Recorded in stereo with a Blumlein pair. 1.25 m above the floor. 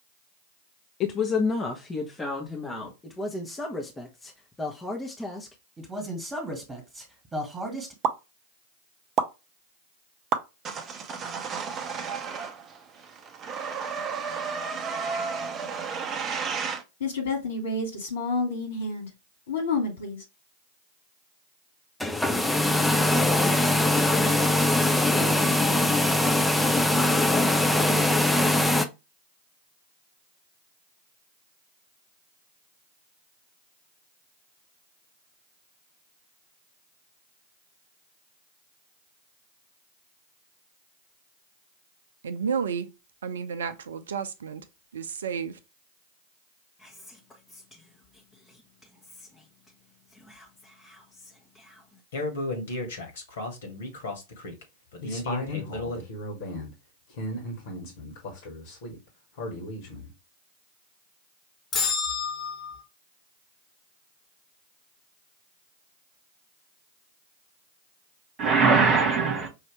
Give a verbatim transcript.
It was enough he had found him out. It was in some respects the hardest task. It was in some respects the hardest... Mister Bethany raised a small, lean hand. One moment, please. And Millie, I mean the natural adjustment, is saved. As secrets do, it leaked and snaked throughout the house and down. Caribou and deer tracks crossed and recrossed the creek, but the he Indian paid little. The hero band, kin and clansmen clustered asleep, hardy liegemen.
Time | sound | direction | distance
1.0 | a woman speaking | 35° left | 0.5 m
3.0 | a man speaking | 10° left | 1.0 m
5.8 | a man speaking | 15° right | 1.9 m
8.0 | a pop | 30° right | 0.6 m
10.7 | sawing | 25° right | 0.8 m
17.0 | a woman speaking | 60° left | 2 m
22.0 | a hair dryer | 5° left | 0.6 m
42.2 | a woman speaking | 65° right | 0.6 m
46.8 | whispering | 15° left | 1.0 m
52.1 | a man speaking | 60° left | 2 m
55.0 | a man speaking | 55° left | 1.8 m
61.7 | a bell | 25° left | 1.4 m
68.4 | a whoosh | 30° right | 1.3 m